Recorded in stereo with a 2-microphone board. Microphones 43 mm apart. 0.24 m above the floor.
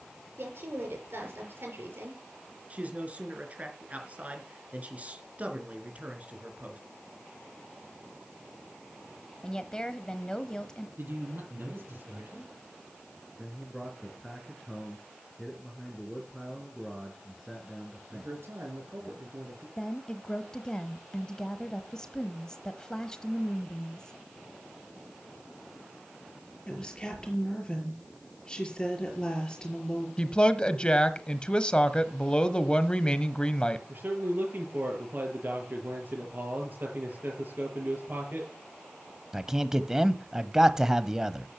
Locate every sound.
0.4 s a woman speaking: 60° right (ahead or behind), 6 m
2.7 s a man speaking: 35° right (ahead or behind), 4 m
9.4 s a woman speaking: 20° left (ahead or behind), 1.0 m
11.0 s a man speaking: 55° right (ahead or behind), 7 m
13.4 s a man speaking: 5° left (ahead or behind), 3.5 m
18.1 s a man speaking: 65° right (ahead or behind), 4 m
19.8 s a woman speaking: 15° left (ahead or behind), 1.0 m
26.7 s a woman speaking: 20° left (ahead or behind), 5.5 m
30.2 s a woman speaking: 25° left (ahead or behind), 1.2 m
33.9 s a man speaking: 45° right (ahead or behind), 6 m
39.3 s a man speaking: 10° right (ahead or behind), 1.0 m